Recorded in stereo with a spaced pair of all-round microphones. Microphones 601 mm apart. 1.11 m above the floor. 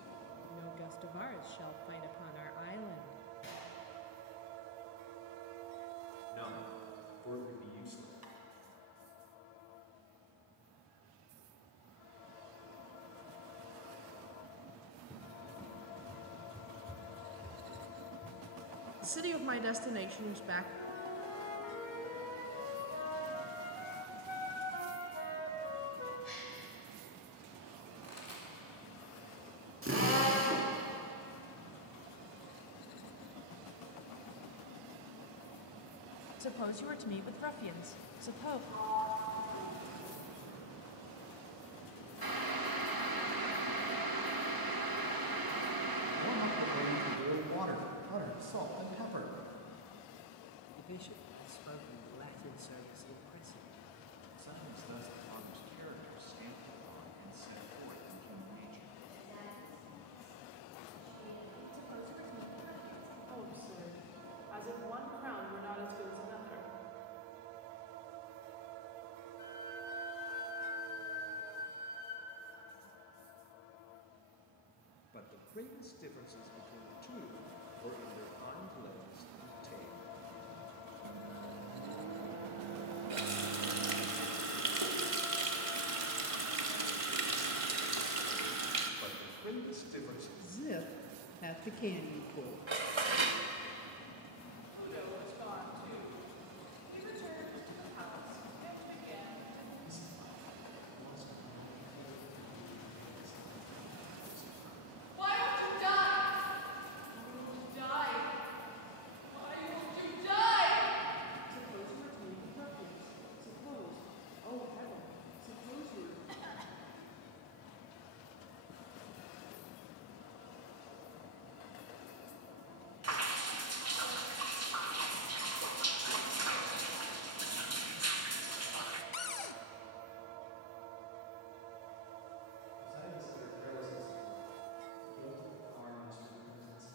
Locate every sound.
0.5 s a woman speaking: 20° left (ahead or behind), 0.6 m
3.4 s knocking: 20° left (ahead or behind), 4.5 m
6.3 s a man speaking: 30° left (ahead or behind), 2.5 m
8.2 s tapping: 40° right (ahead or behind), 1.8 m
15.1 s a cupboard door: centre (ahead or behind), 2.0 m
19.0 s a woman speaking: 20° right (ahead or behind), 0.6 m
20.8 s a flute: 45° left (ahead or behind), 1.9 m
26.2 s a gasp: 70° left (ahead or behind), 3 m
28.0 s a pop: 25° left (ahead or behind), 2.5 m
29.8 s a drill: 20° right (ahead or behind), 2.0 m
36.4 s a woman speaking: 50° left (ahead or behind), 0.6 m
38.7 s a sliding door: 75° right (ahead or behind), 2.5 m
42.2 s boiling: 35° right (ahead or behind), 1.0 m
46.2 s a man speaking: 35° right (ahead or behind), 1.8 m
50.8 s a man speaking: 30° left (ahead or behind), 0.8 m
54.4 s a man speaking: 35° right (ahead or behind), 1.6 m
59.1 s a woman speaking: 85° right, 6 m
61.7 s a woman speaking: 45° right (ahead or behind), 1.8 m
63.3 s a woman speaking: 5° right (ahead or behind), 2.5 m
69.4 s a flute: 60° left (ahead or behind), 2.5 m
75.1 s a man speaking: 15° left (ahead or behind), 1.4 m
81.0 s a microwave: 55° right (ahead or behind), 0.5 m
83.1 s a running tap: 60° right (ahead or behind), 1.1 m
89.0 s a man speaking: 75° left (ahead or behind), 1.9 m
90.4 s a woman speaking: 15° left (ahead or behind), 1.1 m
92.7 s dishes clattering: 50° right (ahead or behind), 0.9 m
94.7 s a woman speaking: 60° right (ahead or behind), 3 m
99.8 s a man speaking: 30° left (ahead or behind), 2.5 m
105.2 s a shout: 60° right (ahead or behind), 2.5 m
111.5 s a woman speaking: 20° left (ahead or behind), 2.5 m
116.3 s a cough: 35° right (ahead or behind), 1.7 m
123.0 s dripping: 25° right (ahead or behind), 0.7 m
129.1 s a cupboard door: 55° left (ahead or behind), 0.6 m
132.8 s a man speaking: 35° left (ahead or behind), 5 m